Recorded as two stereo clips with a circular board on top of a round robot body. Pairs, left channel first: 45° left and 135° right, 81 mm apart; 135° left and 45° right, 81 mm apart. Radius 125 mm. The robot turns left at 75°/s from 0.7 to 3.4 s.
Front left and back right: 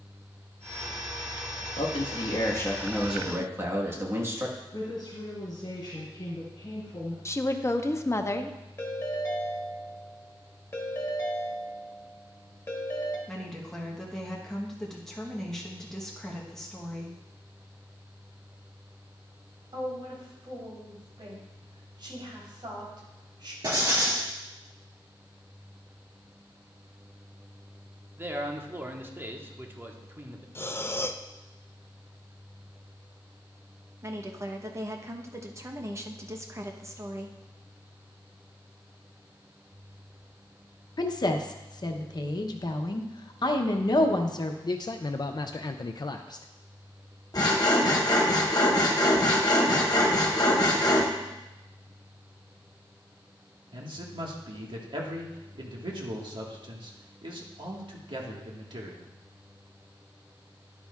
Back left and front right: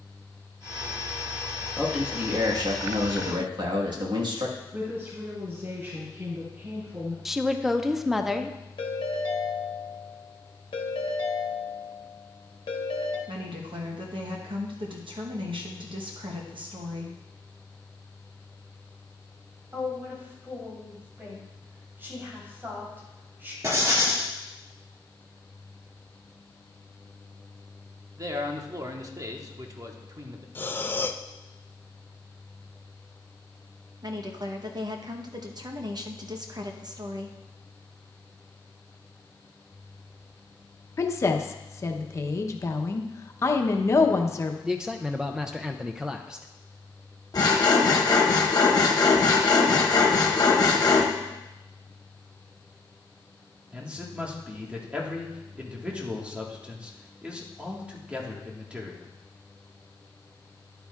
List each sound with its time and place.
1.8 s a man speaking: 50° left, 1.5 m; by 4.6 s 75° right, 1.5 m
4.7 s a woman speaking: 15° left, 3.5 m
7.2 s a woman speaking: 35° left, 0.8 m
8.8 s a ringtone: 110° left, 1.1 m
13.3 s a woman speaking: 40° right, 1.1 m
19.7 s a woman speaking: 110° right, 3.5 m
23.6 s writing: 95° right, 4 m
28.2 s a man speaking: 75° right, 1.2 m
30.6 s breathing: 85° left, 0.6 m
34.0 s a woman speaking: 80° right, 1.0 m
41.0 s a woman speaking: 80° left, 0.8 m
44.6 s a man speaking: 35° left, 0.5 m
47.3 s sawing: 90° left, 1.1 m
53.7 s a man speaking: 120° right, 1.7 m